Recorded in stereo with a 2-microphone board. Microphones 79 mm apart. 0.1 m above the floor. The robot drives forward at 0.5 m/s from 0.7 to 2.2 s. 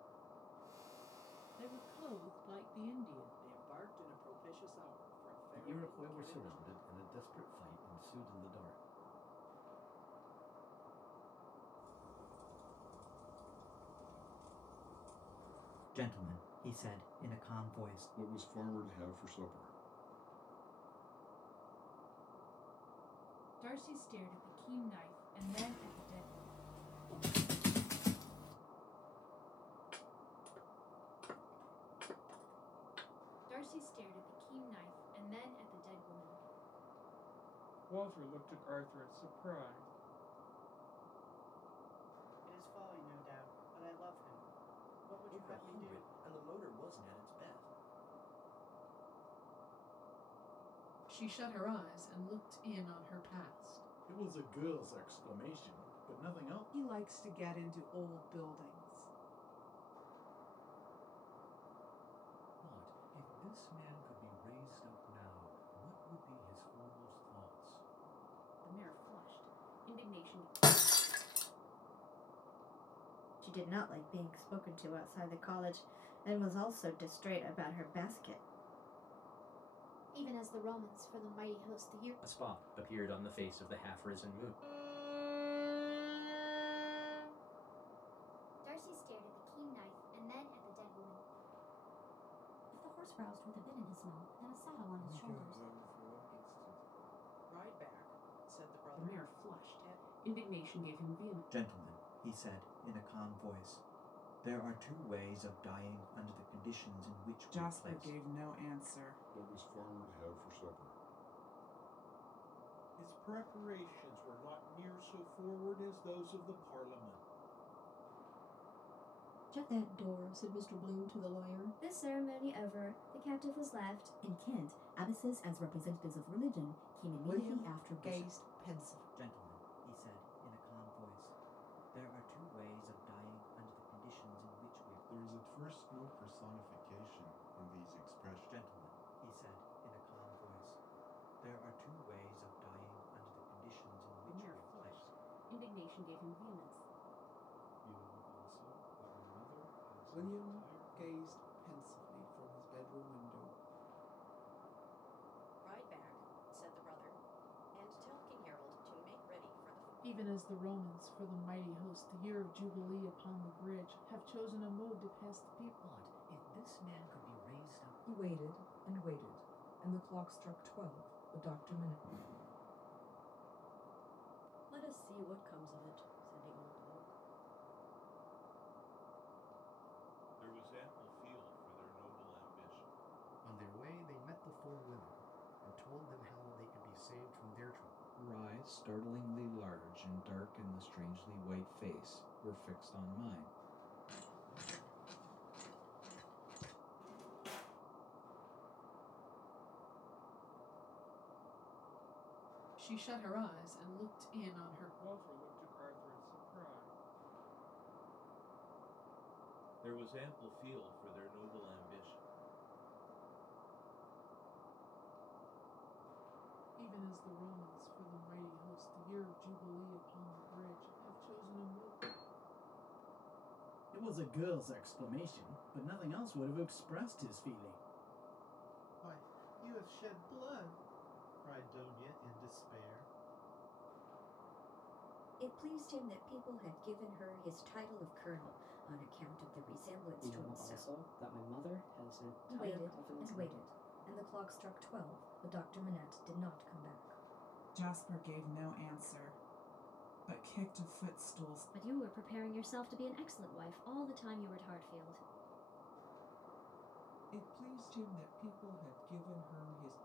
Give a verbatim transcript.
They were clothed like the Indian. They embarked in a propitious hour for a fair. The Iroquois were surrounded, and a desperate fight ensued in the dark. "Gentlemen," he said in a calm voice, "what was Farmer to have for supper?" Darcy stared at the keen knife and then at the dead man. Darcy stared at the keen knife and then at the dead woman. Walter looked at Arthur in surprise. "It is folly, no doubt, but I love him. What would you have me do?" And the motor wasn't at its best. She shut her eyes and looked in on her past. It was a girl's exclamation, but nothing else. He likes to get into old buildings. What if this man could be raised up now? What would be his foremost thoughts? The mayor flushed. Indignation. She did not like being spoken to outside the college, and was also distraught about her basket. Even as the Romans for the mighty host the year. A spot appeared on the face of the half-risen moon. Darcy stared at the keen knife and then at the dead woman. If the horse browsed with a bit in his mouth and a saddle on his shoulders. "Ride back," said the brother. The mayor flushed. Indignation gave him vehement. "Gentlemen," he said in a calm voice, "there are two ways of dying under the conditions in which we Jasper place." gave no answer. What was Farmer to have for supper? His preparations were not near so forward as those of the Parliament. "Shut that door," said Mister Bloom to the lawyer. This ceremony over, the captive was left. In Kent, abbesses as representatives of religion came immediately William after gazed pensive. "Gentlemen," he said in a calm voice, "there are two ways of dying under the conditions in which we..." There is at first no personification in these expressions. "Gentlemen," he said in a calm voice, "there are two ways of dying under the conditions in which we are placed." Indignation gave him vehemence. "You know also that my mother has..." William gazed pensively from his bedroom window. "Ride back," said the brother, "and tell King Harold to make ready for the..." Even as the Romans for the mighty host the year of Jubilee upon the bridge have chosen a mode to pass the people. What if this man could be raised up? He waited and waited, and the clock struck twelve, the doctor minute. "Let us see what comes of it," said the old oak. There was ample field for their noble ambition. On their way, they met the four women and told them how they could be saved from their trouble. Her eyes, startlingly large and dark in the strangely white face, were fixed on mine. She shut her eyes and looked in on her. Walter looked at Arthur in surprise. There was ample field for their noble ambition. Even as the Romans for the mighty host the year of Jubilee upon the bridge have chosen a move. It was a girl's exclamation, but nothing else would have expressed his feeling. "Why, you have shed blood," cried Donia in despair. It pleased him that people had given her his title of colonel on account of the resemblance you to himself. Also that my mother has an entire waited and waited, and the clock struck twelve, but Doctor Manette did not come back. Jasper gave no answer, but kicked a footstool. "But you were preparing yourself to be an excellent wife all the time you were at Hartfield." It pleased him that people had given her his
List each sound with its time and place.
1.6 s a woman speaking: 10° left (ahead or behind), 1.2 m
3.4 s a man speaking: 10° right (ahead or behind), 2.0 m
5.5 s a man speaking: 15° left (ahead or behind), 1.5 m
11.8 s a crack: 30° right (ahead or behind), 2 m
15.9 s a man speaking: 15° left (ahead or behind), 1.5 m
18.2 s a man speaking: 10° right (ahead or behind), 1.2 m
23.6 s a woman speaking: 15° left (ahead or behind), 2.0 m
25.4 s footsteps: 5° right (ahead or behind), 2 m; by 28.5 s 65° left (ahead or behind), 0.7 m
29.9 s chopping: 15° right (ahead or behind), 1.9 m
33.5 s a woman speaking: 5° left (ahead or behind), 1.4 m
37.9 s a woman speaking: 25° left (ahead or behind), 1.2 m
42.5 s a man speaking: 5° right (ahead or behind), 2.5 m
45.3 s a man speaking: 30° right (ahead or behind), 2.5 m
51.1 s a woman speaking: centre (ahead or behind), 2 m
54.1 s a man speaking: 20° left (ahead or behind), 1.2 m
56.7 s a woman speaking: 15° right (ahead or behind), 1.7 m
62.6 s a man speaking: 35° right (ahead or behind), 2.5 m
68.6 s a woman speaking: 25° left (ahead or behind), 1.3 m
70.5 s breaking glass: 60° left (ahead or behind), 0.6 m
73.4 s a woman speaking: 25° left (ahead or behind), 1.1 m
80.1 s a woman speaking: 35° right (ahead or behind), 1.9 m
82.2 s a man speaking: 30° left (ahead or behind), 1.2 m
84.6 s a violin: 20° right (ahead or behind), 0.8 m
88.6 s a woman speaking: 40° right (ahead or behind), 1.3 m
92.7 s a woman speaking: 40° right (ahead or behind), 2 m
95.0 s a man speaking: 35° left (ahead or behind), 1.5 m
97.5 s a woman speaking: 35° right (ahead or behind), 2 m
99.0 s a woman speaking: 45° left (ahead or behind), 1.6 m
101.5 s a man speaking: 45° right (ahead or behind), 1.8 m
107.5 s a woman speaking: 15° right (ahead or behind), 2 m
109.3 s a man speaking: 25° right (ahead or behind), 1.3 m
113.0 s a man speaking: 40° left (ahead or behind), 1.3 m
119.5 s a woman speaking: 35° right (ahead or behind), 1.3 m
121.8 s a woman speaking: centre (ahead or behind), 2 m
124.2 s a woman speaking: 25° left (ahead or behind), 1.6 m
127.2 s a woman speaking: 5° right (ahead or behind), 2 m
129.2 s a man speaking: 25° left (ahead or behind), 1.5 m
135.1 s a man speaking: 5° left (ahead or behind), 2 m
138.5 s a man speaking: 20° left (ahead or behind), 1.8 m
144.3 s a woman speaking: 35° right (ahead or behind), 1.6 m
147.8 s a man speaking: 30° right (ahead or behind), 2.5 m
150.1 s a woman speaking: 5° left (ahead or behind), 2 m
155.6 s a woman speaking: 5° right (ahead or behind), 2.5 m
160.0 s a woman speaking: 20° left (ahead or behind), 1.2 m
165.8 s a man speaking: 10° left (ahead or behind), 2 m
168.1 s a woman speaking: 25° left (ahead or behind), 1.6 m
172.0 s an explosion: 40° right (ahead or behind), 2.5 m
174.7 s a woman speaking: 20° right (ahead or behind), 1.3 m
180.4 s a man speaking: centre (ahead or behind), 2.5 m
183.4 s a man speaking: 10° right (ahead or behind), 1.8 m
188.2 s a man speaking: 5° left (ahead or behind), 2 m
194.1 s a squeak: 15° left (ahead or behind), 0.5 m
197.0 s a drawer: centre (ahead or behind), 0.9 m
202.8 s a woman speaking: centre (ahead or behind), 2 m
205.0 s a woman speaking: 25° left (ahead or behind), 1.1 m
209.8 s a man speaking: 30° right (ahead or behind), 1.2 m
216.8 s a woman speaking: 40° left (ahead or behind), 1.9 m
222.0 s a piano: 25° right (ahead or behind), 1.2 m
223.9 s a man speaking: 30° right (ahead or behind), 1.7 m
229.0 s a man speaking: 45° left (ahead or behind), 1.7 m
235.4 s a woman speaking: 10° right (ahead or behind), 1.6 m
240.2 s a man speaking: 20° left (ahead or behind), 1.5 m
242.5 s a woman speaking: 15° right (ahead or behind), 1.7 m
247.8 s a woman speaking: 45° left (ahead or behind), 2 m
251.7 s a woman speaking: 15° left (ahead or behind), 1.3 m
257.3 s a woman speaking: centre (ahead or behind), 2.5 m